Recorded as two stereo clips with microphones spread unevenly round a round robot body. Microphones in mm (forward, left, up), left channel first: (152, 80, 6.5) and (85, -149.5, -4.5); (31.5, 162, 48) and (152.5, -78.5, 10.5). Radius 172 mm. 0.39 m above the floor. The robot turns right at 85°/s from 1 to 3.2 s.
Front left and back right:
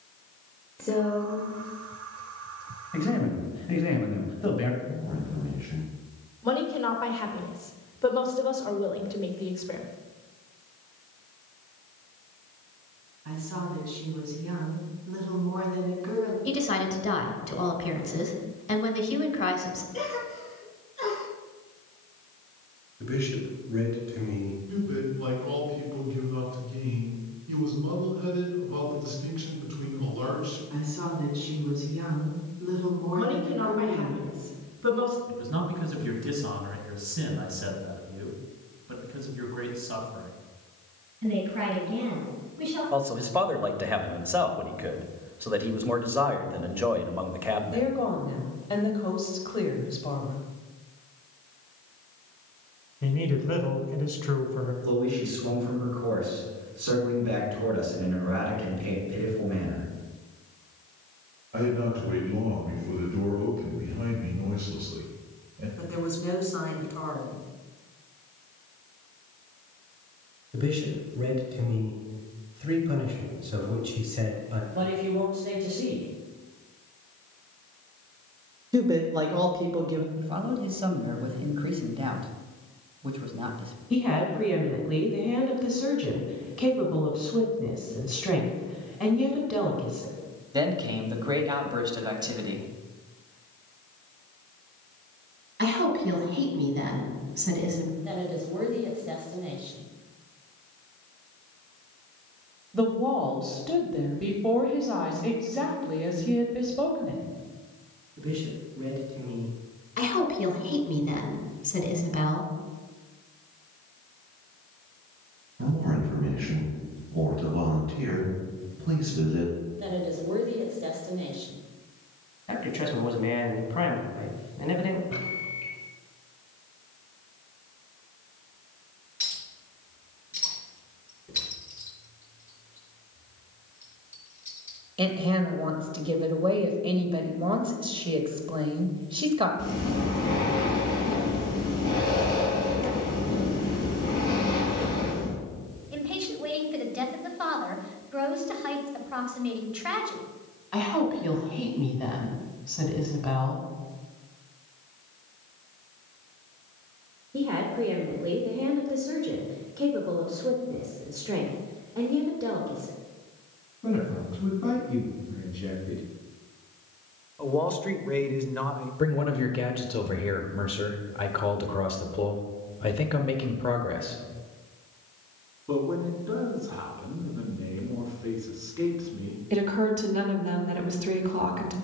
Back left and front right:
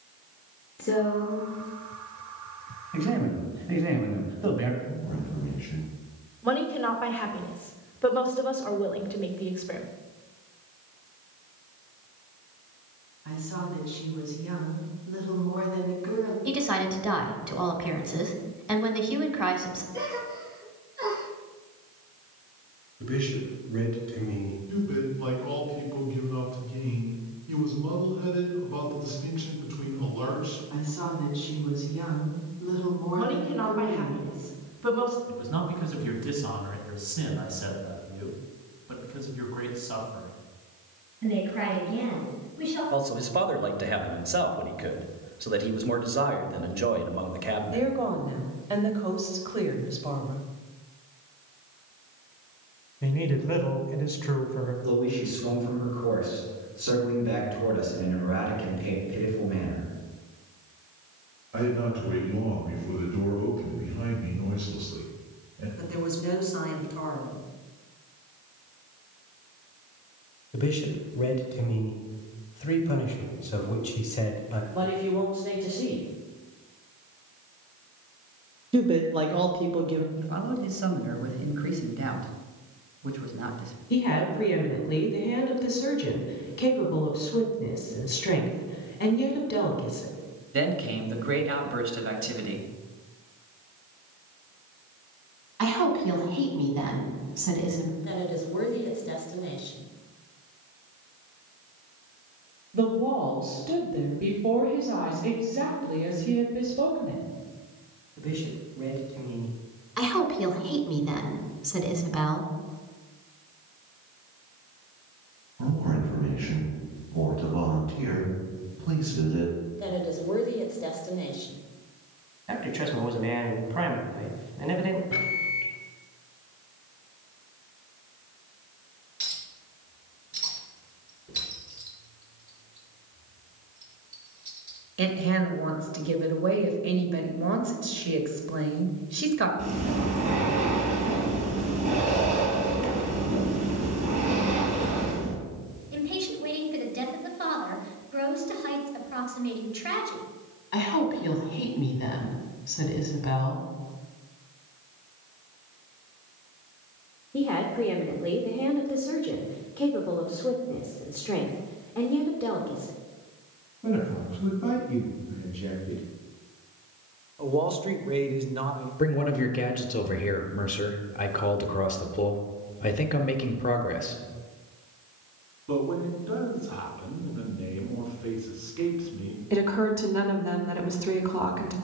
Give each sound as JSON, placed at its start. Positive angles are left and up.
{"t": 0.8, "sound": "a woman speaking", "azimuth_deg": 155, "distance_m": 1.0}
{"t": 2.9, "sound": "a man speaking", "azimuth_deg": -15, "distance_m": 2.5}
{"t": 4.8, "sound": "a man speaking", "azimuth_deg": 180, "distance_m": 1.9}
{"t": 6.4, "sound": "a woman speaking", "azimuth_deg": 20, "distance_m": 1.2}
{"t": 13.2, "sound": "a woman speaking", "azimuth_deg": -110, "distance_m": 3.0}
{"t": 16.4, "sound": "a woman speaking", "azimuth_deg": 15, "distance_m": 2.0}
{"t": 19.9, "sound": "a gasp", "azimuth_deg": 10, "distance_m": 3.5}
{"t": 23.0, "sound": "a man speaking", "azimuth_deg": -5, "distance_m": 4.5}
{"t": 24.7, "sound": "a man speaking", "azimuth_deg": -100, "distance_m": 4.0}
{"t": 30.7, "sound": "a woman speaking", "azimuth_deg": -140, "distance_m": 3.0}
{"t": 33.2, "sound": "a woman speaking", "azimuth_deg": -75, "distance_m": 3.0}
{"t": 35.3, "sound": "a man speaking", "azimuth_deg": -90, "distance_m": 2.0}
{"t": 41.2, "sound": "a woman speaking", "azimuth_deg": -120, "distance_m": 4.5}
{"t": 42.9, "sound": "a man speaking", "azimuth_deg": -30, "distance_m": 1.4}
{"t": 47.7, "sound": "a woman speaking", "azimuth_deg": 5, "distance_m": 2.0}
{"t": 53.0, "sound": "a man speaking", "azimuth_deg": 30, "distance_m": 1.3}
{"t": 54.8, "sound": "a man speaking", "azimuth_deg": -120, "distance_m": 4.0}
{"t": 61.5, "sound": "a man speaking", "azimuth_deg": -80, "distance_m": 1.9}
{"t": 65.8, "sound": "a woman speaking", "azimuth_deg": -5, "distance_m": 3.5}
{"t": 70.5, "sound": "a man speaking", "azimuth_deg": -175, "distance_m": 1.3}
{"t": 74.7, "sound": "a man speaking", "azimuth_deg": -135, "distance_m": 1.3}
{"t": 78.7, "sound": "a man speaking", "azimuth_deg": -60, "distance_m": 0.8}
{"t": 80.2, "sound": "a man speaking", "azimuth_deg": -40, "distance_m": 1.8}
{"t": 83.9, "sound": "a woman speaking", "azimuth_deg": 165, "distance_m": 1.7}
{"t": 90.5, "sound": "a man speaking", "azimuth_deg": -35, "distance_m": 1.9}
{"t": 95.6, "sound": "a woman speaking", "azimuth_deg": -65, "distance_m": 2.5}
{"t": 98.0, "sound": "a woman speaking", "azimuth_deg": 170, "distance_m": 1.7}
{"t": 102.7, "sound": "a woman speaking", "azimuth_deg": -15, "distance_m": 1.7}
{"t": 108.2, "sound": "a man speaking", "azimuth_deg": -135, "distance_m": 3.0}
{"t": 110.0, "sound": "a woman speaking", "azimuth_deg": 20, "distance_m": 2.0}
{"t": 115.6, "sound": "a man speaking", "azimuth_deg": -65, "distance_m": 3.0}
{"t": 119.7, "sound": "a woman speaking", "azimuth_deg": -160, "distance_m": 1.4}
{"t": 122.5, "sound": "a man speaking", "azimuth_deg": 5, "distance_m": 3.0}
{"t": 125.1, "sound": "a microwave", "azimuth_deg": 135, "distance_m": 1.0}
{"t": 129.2, "sound": "a clink", "azimuth_deg": -25, "distance_m": 4.5}
{"t": 135.0, "sound": "a woman speaking", "azimuth_deg": -45, "distance_m": 1.5}
{"t": 139.6, "sound": "breathing", "azimuth_deg": 0, "distance_m": 4.5}
{"t": 145.9, "sound": "a woman speaking", "azimuth_deg": -25, "distance_m": 2.5}
{"t": 150.7, "sound": "a woman speaking", "azimuth_deg": 165, "distance_m": 1.6}
{"t": 157.3, "sound": "a woman speaking", "azimuth_deg": -150, "distance_m": 1.1}
{"t": 163.8, "sound": "a man speaking", "azimuth_deg": 5, "distance_m": 3.0}
{"t": 167.4, "sound": "a man speaking", "azimuth_deg": -10, "distance_m": 1.1}
{"t": 169.0, "sound": "a man speaking", "azimuth_deg": 90, "distance_m": 0.8}
{"t": 175.7, "sound": "a man speaking", "azimuth_deg": -30, "distance_m": 3.5}
{"t": 179.5, "sound": "a woman speaking", "azimuth_deg": -120, "distance_m": 1.1}